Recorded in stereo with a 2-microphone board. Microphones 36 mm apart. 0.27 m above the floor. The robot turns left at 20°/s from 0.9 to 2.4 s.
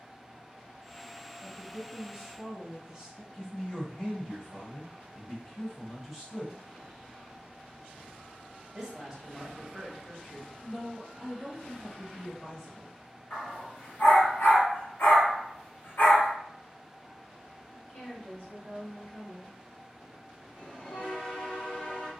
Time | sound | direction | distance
1.4 | a woman speaking | 10° right (ahead or behind) | 1.2 m
3.3 | a man speaking | centre (ahead or behind) | 1.2 m
8.7 | a woman speaking | 10° right (ahead or behind) | 1.1 m
10.6 | a woman speaking | centre (ahead or behind) | 1.2 m
13.3 | a dog barking | 75° left (ahead or behind) | 1.6 m
17.9 | a woman speaking | 40° left (ahead or behind) | 1.7 m
20.6 | a bell | 40° left (ahead or behind) | 1.1 m